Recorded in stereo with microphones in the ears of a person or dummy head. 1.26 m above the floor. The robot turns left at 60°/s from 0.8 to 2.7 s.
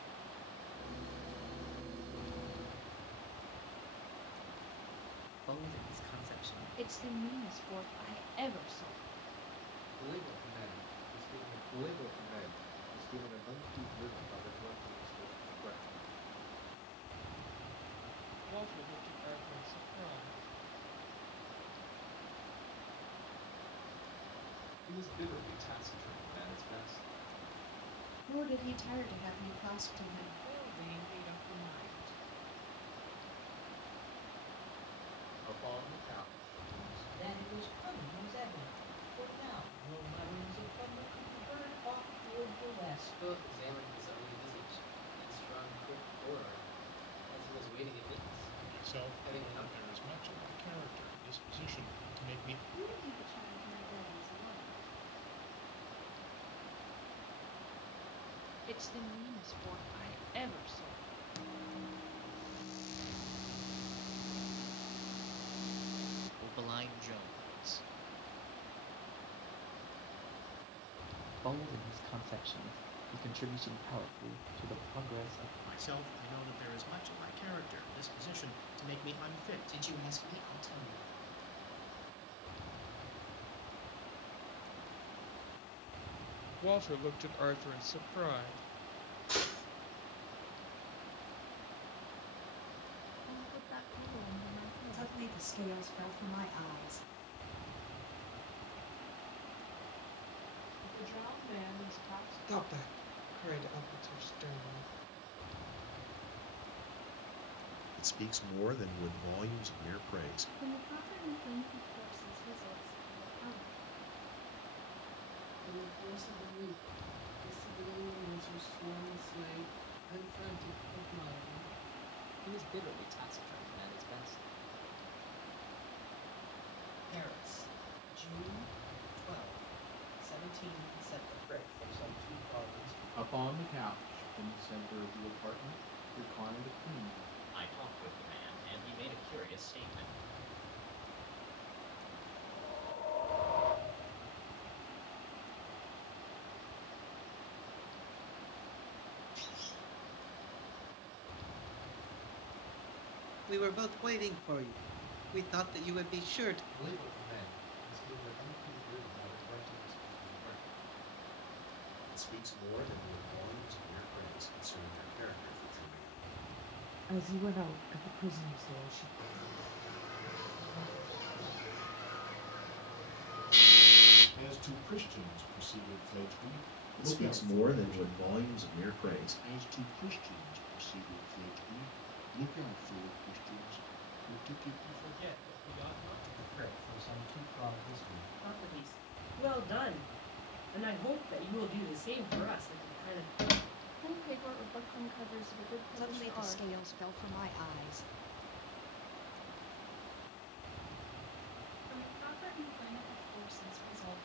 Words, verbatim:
Bold misconception. It's the meanest sport I ever saw. Voleibol kembali. Meskipun voleibol kembali. Meski menebang Belum pada dua puluh sepuluh Februari. Walter looked at Barbara in surprise. He was bitterly taciturn and at his best. Nor did he tire to have you cross to him. Geraldine made up her mind. Upon the couch, that it was coming was evident, for now no mutterings of thunder could be heard off toward the west. Philip examined his ugly visage and strong, crooked forearm as he was waiting admittance. For myself, I know that there is much of my character and disposition to make me... You will leave the child here always alone. It's the meanest sport I ever saw. Obeline Jones. Bold in his conceptions, he contributing powerfully to the progress of... For myself, I know that there is much in my character and disposition to make me unfit. Did you ask me? I'll tell you then. Walter looked at Arthur in surprise. Don't put that pillow under my head. Suddenly the scales fell from my eyes. If a drowned man is cast... Stop that, cried Alpátych sternly. It speaks more than would volumes of mere praise. When the proper employment of forces results in the power. In the course of a week, the civilian was her sworn slave and frantic admirer. He was bitterly taciturn when at his best. Paris, June twelfth, seventeen set the prick for some two crosses to... Upon the couch in the center of the apartment reclined a queen lily. I talked with the man, and he made a curious statement. We were both waiting for you. We thought that you would be sure to... Voleibol kembali. Meski menebangku belum pada dua puluh sepuluh Februari. It speaks more than would volumes of mere praise concerning your character for true manhood. As he went out at the prisoner's door, she... As two Christians, proceeded Fledgeby. It speaks more than would volumes of mere praise. As two Christians, proceeded Fledgeby. Look out, fellow Christians. Twill take it. You forget that we ought not... The prick for some two crosses to... Socrates, well done. And I hope that you will do the same for us at the Planet... Plain paper or buckram covers of a good publisher. Suddenly the art. Scales fell from my eyes. From the proper employment of forces result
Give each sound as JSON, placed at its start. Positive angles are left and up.
{"t": 5.5, "sound": "a man speaking", "side_deg": 65, "distance_m": 1.4}
{"t": 6.8, "sound": "a woman speaking", "side_deg": 0, "distance_m": 1.7}
{"t": 10.0, "sound": "a man speaking", "side_deg": -20, "distance_m": 2.5}
{"t": 11.7, "sound": "a man speaking", "side_deg": -10, "distance_m": 1.4}
{"t": 18.5, "sound": "a woman speaking", "side_deg": -40, "distance_m": 1.1}
{"t": 24.9, "sound": "a man speaking", "side_deg": 20, "distance_m": 3.5}
{"t": 28.3, "sound": "a woman speaking", "side_deg": 55, "distance_m": 2.5}
{"t": 30.4, "sound": "a woman speaking", "side_deg": -55, "distance_m": 1.2}
{"t": 35.4, "sound": "a man speaking", "side_deg": 25, "distance_m": 3.5}
{"t": 37.2, "sound": "a man speaking", "side_deg": -15, "distance_m": 4.0}
{"t": 43.2, "sound": "a man speaking", "side_deg": 45, "distance_m": 4.5}
{"t": 48.6, "sound": "a man speaking", "side_deg": -45, "distance_m": 1.0}
{"t": 52.7, "sound": "a woman speaking", "side_deg": 25, "distance_m": 5.0}
{"t": 58.7, "sound": "a woman speaking", "side_deg": 0, "distance_m": 1.2}
{"t": 61.4, "sound": "a microwave", "side_deg": 55, "distance_m": 0.7}
{"t": 66.4, "sound": "a man speaking", "side_deg": -55, "distance_m": 0.5}
{"t": 71.4, "sound": "a man speaking", "side_deg": -25, "distance_m": 0.7}
{"t": 75.6, "sound": "a man speaking", "side_deg": 80, "distance_m": 1.3}
{"t": 79.7, "sound": "a man speaking", "side_deg": 75, "distance_m": 2.5}
{"t": 86.6, "sound": "a woman speaking", "side_deg": 60, "distance_m": 0.5}
{"t": 89.3, "sound": "a gunshot", "side_deg": 5, "distance_m": 3.5}
{"t": 93.3, "sound": "a woman speaking", "side_deg": 60, "distance_m": 1.1}
{"t": 94.9, "sound": "a woman speaking", "side_deg": 60, "distance_m": 4.5}
{"t": 100.8, "sound": "a woman speaking", "side_deg": 35, "distance_m": 4.0}
{"t": 102.5, "sound": "a woman speaking", "side_deg": 55, "distance_m": 1.8}
{"t": 108.0, "sound": "a man speaking", "side_deg": 75, "distance_m": 0.7}
{"t": 110.6, "sound": "a woman speaking", "side_deg": -40, "distance_m": 2.5}
{"t": 115.6, "sound": "a woman speaking", "side_deg": -20, "distance_m": 2.0}
{"t": 122.5, "sound": "a man speaking", "side_deg": -20, "distance_m": 0.8}
{"t": 127.1, "sound": "a man speaking", "side_deg": 35, "distance_m": 5.5}
{"t": 131.3, "sound": "a man speaking", "side_deg": 30, "distance_m": 5.5}
{"t": 133.2, "sound": "a man speaking", "side_deg": -10, "distance_m": 1.2}
{"t": 137.5, "sound": "a man speaking", "side_deg": 0, "distance_m": 2.5}
{"t": 142.4, "sound": "a whoosh", "side_deg": 45, "distance_m": 0.5}
{"t": 149.3, "sound": "a clunk", "side_deg": 30, "distance_m": 3.0}
{"t": 153.5, "sound": "a man speaking", "side_deg": -50, "distance_m": 0.7}
{"t": 156.7, "sound": "a man speaking", "side_deg": 30, "distance_m": 6.0}
{"t": 162.1, "sound": "a man speaking", "side_deg": 60, "distance_m": 4.5}
{"t": 167.1, "sound": "a woman speaking", "side_deg": -20, "distance_m": 0.7}
{"t": 169.2, "sound": "a bell", "side_deg": 20, "distance_m": 0.8}
{"t": 174.4, "sound": "a man speaking", "side_deg": 60, "distance_m": 3.5}
{"t": 177.0, "sound": "a man speaking", "side_deg": 80, "distance_m": 1.9}
{"t": 179.4, "sound": "a man speaking", "side_deg": 50, "distance_m": 2.0}
{"t": 184.8, "sound": "a woman speaking", "side_deg": 80, "distance_m": 4.5}
{"t": 186.4, "sound": "a man speaking", "side_deg": 30, "distance_m": 6.0}
{"t": 188.4, "sound": "a man speaking", "side_deg": 40, "distance_m": 3.0}
{"t": 192.3, "sound": "a cupboard door", "side_deg": 50, "distance_m": 1.3}
{"t": 194.0, "sound": "a woman speaking", "side_deg": 15, "distance_m": 1.2}
{"t": 196.0, "sound": "a woman speaking", "side_deg": 55, "distance_m": 0.6}
{"t": 201.9, "sound": "a woman speaking", "side_deg": 35, "distance_m": 4.5}